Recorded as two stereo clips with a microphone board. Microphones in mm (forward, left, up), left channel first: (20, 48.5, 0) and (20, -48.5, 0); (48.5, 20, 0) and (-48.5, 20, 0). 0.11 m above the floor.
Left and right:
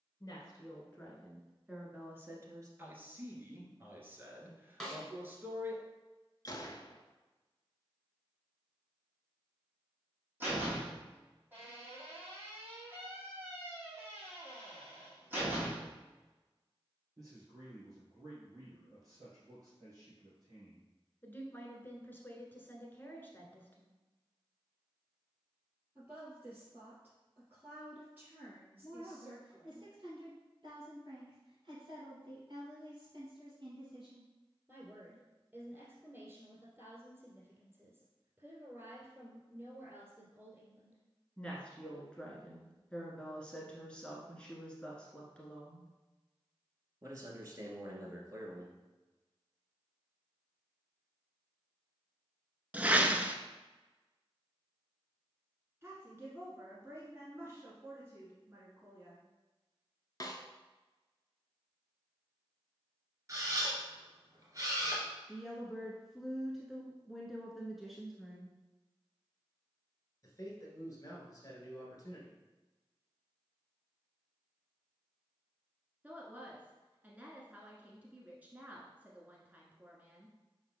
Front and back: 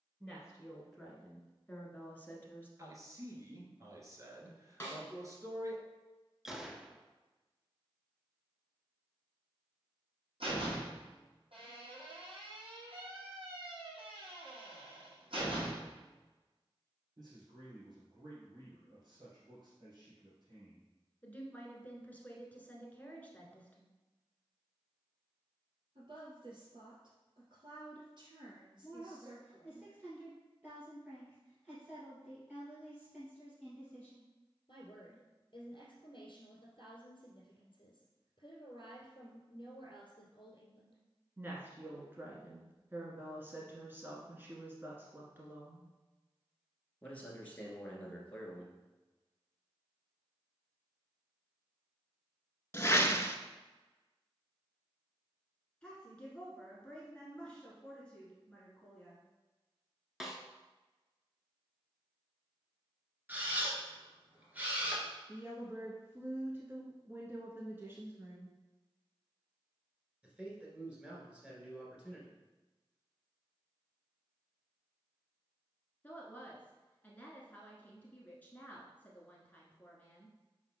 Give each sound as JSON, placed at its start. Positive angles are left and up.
{"t": 0.2, "sound": "a woman speaking", "azimuth_deg": 100, "distance_m": 1.3}
{"t": 2.8, "sound": "a man speaking", "azimuth_deg": -145, "distance_m": 1.5}
{"t": 4.8, "sound": "a snare drum", "azimuth_deg": 0, "distance_m": 1.7}
{"t": 6.5, "sound": "a gunshot", "azimuth_deg": 100, "distance_m": 0.7}
{"t": 10.4, "sound": "a door slam", "azimuth_deg": -160, "distance_m": 3.0}
{"t": 17.2, "sound": "a man speaking", "azimuth_deg": -140, "distance_m": 2.5}
{"t": 21.2, "sound": "a woman speaking", "azimuth_deg": 55, "distance_m": 1.2}
{"t": 25.9, "sound": "a woman speaking", "azimuth_deg": -160, "distance_m": 3.0}
{"t": 28.8, "sound": "a woman speaking", "azimuth_deg": -110, "distance_m": 2.5}
{"t": 34.7, "sound": "a woman speaking", "azimuth_deg": -20, "distance_m": 2.0}
{"t": 41.4, "sound": "a woman speaking", "azimuth_deg": 155, "distance_m": 1.4}
{"t": 47.0, "sound": "a man speaking", "azimuth_deg": -65, "distance_m": 1.6}
{"t": 52.7, "sound": "a whoosh", "azimuth_deg": -30, "distance_m": 0.5}
{"t": 55.8, "sound": "a woman speaking", "azimuth_deg": -65, "distance_m": 1.6}
{"t": 60.2, "sound": "a snare drum", "azimuth_deg": 95, "distance_m": 0.9}
{"t": 63.3, "sound": "a camera shutter", "azimuth_deg": -120, "distance_m": 1.8}
{"t": 65.3, "sound": "a woman speaking", "azimuth_deg": -175, "distance_m": 1.1}
{"t": 70.2, "sound": "a man speaking", "azimuth_deg": 110, "distance_m": 1.7}
{"t": 76.0, "sound": "a woman speaking", "azimuth_deg": -45, "distance_m": 1.1}